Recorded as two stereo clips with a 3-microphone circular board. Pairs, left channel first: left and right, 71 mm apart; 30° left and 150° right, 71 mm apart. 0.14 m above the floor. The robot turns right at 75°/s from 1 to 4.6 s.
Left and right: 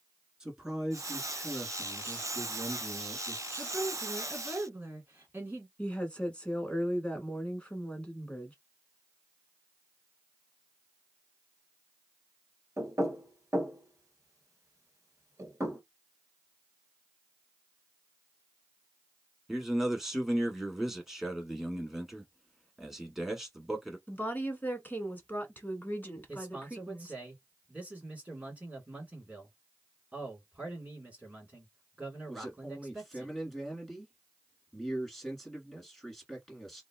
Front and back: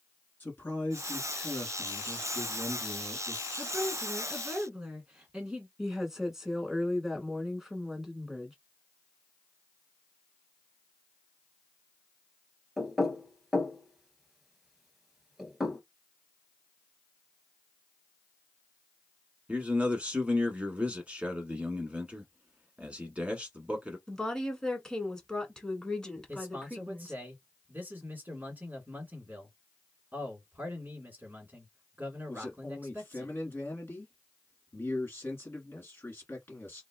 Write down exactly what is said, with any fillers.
Surprised and terrified as Sid wondering what was A burglar! A burglar! And he he had set sail early that morning from London Bridge. Here's another souvenir of your visit, shouted the young inventor, as he dashed the bucket of... The body of their king was brought to Agrigent by the Cretans. His sponsor would say, "This is Mister Munting of Muntingville." "Oh, pardon me, Mister Munting. Governor Rockland expects it." Was it only feminine vanity? Mere sensitiveness respecting a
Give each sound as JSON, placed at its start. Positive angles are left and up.
{"t": 0.4, "sound": "a man speaking", "azimuth_deg": -15, "distance_m": 1.5}
{"t": 3.6, "sound": "a woman speaking", "azimuth_deg": -170, "distance_m": 1.1}
{"t": 5.8, "sound": "a woman speaking", "azimuth_deg": 135, "distance_m": 1.1}
{"t": 12.8, "sound": "knocking", "azimuth_deg": -60, "distance_m": 1.4}
{"t": 19.5, "sound": "a man speaking", "azimuth_deg": -165, "distance_m": 1.0}
{"t": 24.1, "sound": "a woman speaking", "azimuth_deg": 95, "distance_m": 1.2}
{"t": 26.3, "sound": "a man speaking", "azimuth_deg": -130, "distance_m": 1.8}
{"t": 32.3, "sound": "a man speaking", "azimuth_deg": 5, "distance_m": 1.7}